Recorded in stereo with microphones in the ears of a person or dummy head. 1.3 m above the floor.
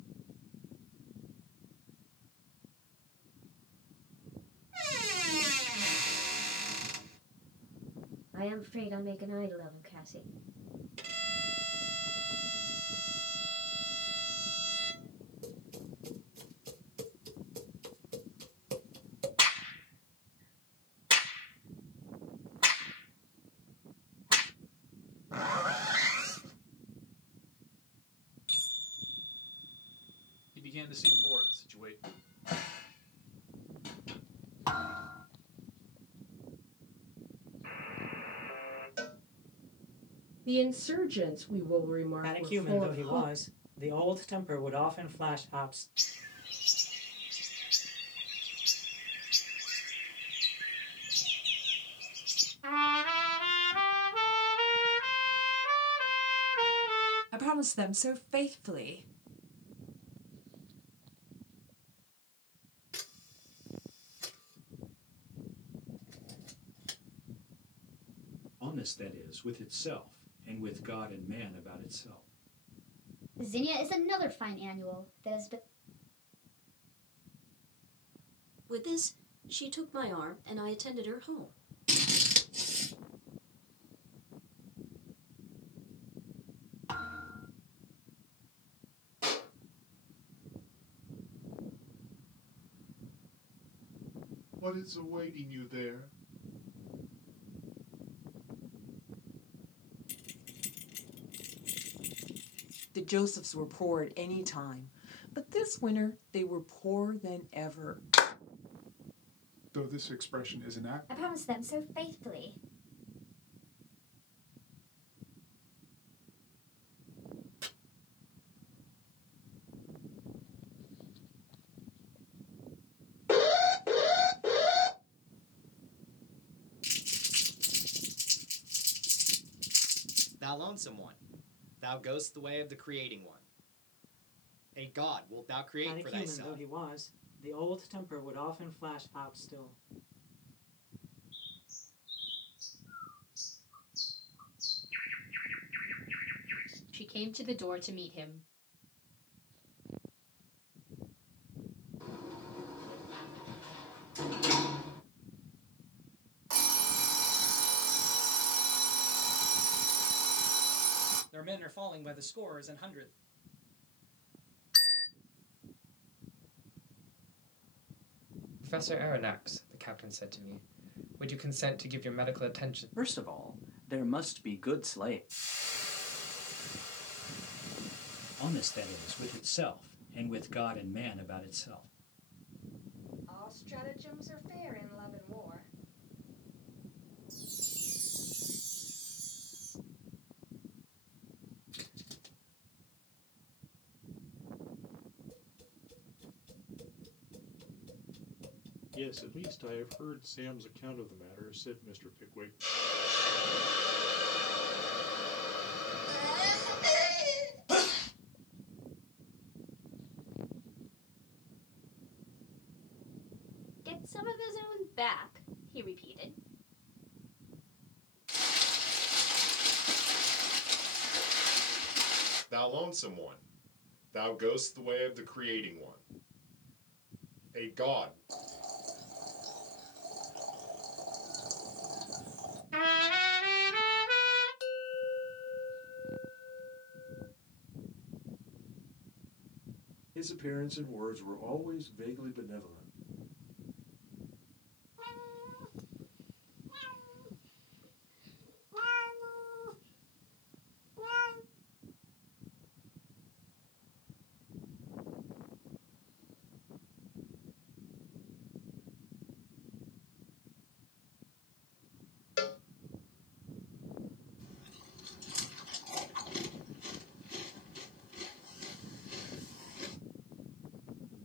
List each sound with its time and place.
4.7 s a squeak: 45° right (ahead or behind), 0.6 m
8.3 s a woman speaking: 50° right (ahead or behind), 0.8 m
11.0 s a violin: 40° right (ahead or behind), 0.6 m
15.4 s tapping: 40° right (ahead or behind), 0.8 m
19.4 s a crack: 20° right (ahead or behind), 1.8 m
25.3 s a zipper: 20° right (ahead or behind), 0.6 m
28.5 s a chime: 15° left (ahead or behind), 0.8 m
30.6 s a man speaking: 25° left (ahead or behind), 1.1 m
32.0 s a cupboard door: 45° left (ahead or behind), 0.9 m
34.7 s a thud: 15° right (ahead or behind), 1.4 m
37.6 s a buzzer: 45° right (ahead or behind), 1.8 m
39.0 s a cowbell: 55° right (ahead or behind), 1.0 m
40.5 s a woman speaking: 50° right (ahead or behind), 0.8 m
42.2 s a man speaking: 40° right (ahead or behind), 1.8 m
46.0 s a bird: 20° right (ahead or behind), 1.8 m
52.6 s a trumpet: 30° right (ahead or behind), 1.1 m
57.3 s a woman speaking: 75° right (ahead or behind), 0.9 m
62.9 s a camera shutter: 10° right (ahead or behind), 1.5 m
68.6 s a man speaking: 35° right (ahead or behind), 1.7 m
73.4 s a woman speaking: 20° right (ahead or behind), 1.1 m
78.7 s a woman speaking: 80° right, 1.0 m
81.9 s scissors: 30° right (ahead or behind), 0.7 m
86.9 s a thud: 5° right (ahead or behind), 1.0 m
89.2 s a pop: 35° right (ahead or behind), 2 m
94.6 s a man speaking: 45° right (ahead or behind), 1.4 m
100.1 s keys jangling: 80° left, 0.8 m
103.0 s a woman speaking: 45° left (ahead or behind), 0.5 m
108.1 s a clap: 75° left (ahead or behind), 0.7 m
109.7 s a man speaking: 60° right (ahead or behind), 1.1 m
111.1 s a woman speaking: 5° right (ahead or behind), 1.8 m
117.6 s chopping: 70° right (ahead or behind), 1.2 m
123.3 s an alarm: 5° right (ahead or behind), 1.5 m
126.8 s crumpling: 10° right (ahead or behind), 1.4 m
130.4 s a man speaking: 70° right (ahead or behind), 0.6 m
135.8 s a man speaking: 10° left (ahead or behind), 2 m
141.3 s a bird: 5° left (ahead or behind), 1.8 m
146.9 s a woman speaking: 5° right (ahead or behind), 1.3 m
152.0 s a sliding door: 20° right (ahead or behind), 2.5 m
156.5 s an alarm clock: 60° right (ahead or behind), 1.1 m
161.3 s a man speaking: 40° right (ahead or behind), 0.8 m
164.7 s a bell: 5° left (ahead or behind), 2.5 m
168.6 s a man speaking: 60° right (ahead or behind), 0.9 m
173.0 s a man speaking: 10° left (ahead or behind), 0.8 m
175.3 s frying: 10° right (ahead or behind), 1.8 m
178.4 s a man speaking: 65° left (ahead or behind), 0.8 m
183.3 s a woman speaking: 10° right (ahead or behind), 2.5 m
187.3 s a chime: 65° right (ahead or behind), 1.5 m
191.7 s a crack: 10° right (ahead or behind), 1.8 m
195.3 s tapping: 35° right (ahead or behind), 3 m
198.9 s a man speaking: 20° left (ahead or behind), 1.5 m
202.6 s a hiss: 5° left (ahead or behind), 1.6 m
206.1 s a baby crying: 40° right (ahead or behind), 1.4 m
207.7 s a sneeze: 5° left (ahead or behind), 1.7 m
213.8 s a woman speaking: 25° left (ahead or behind), 0.9 m
218.3 s crumpling: 40° right (ahead or behind), 2.5 m
222.5 s a man speaking: 55° right (ahead or behind), 1.1 m
228.3 s boiling: 65° right (ahead or behind), 0.9 m
232.7 s a trumpet: 35° right (ahead or behind), 1.0 m
234.6 s a bell: 75° left (ahead or behind), 0.6 m
240.2 s a man speaking: 35° right (ahead or behind), 2 m
245.0 s a cat meowing: 35° right (ahead or behind), 1.0 m
262.4 s a cowbell: 60° left (ahead or behind), 0.7 m
264.4 s chewing: 35° right (ahead or behind), 3 m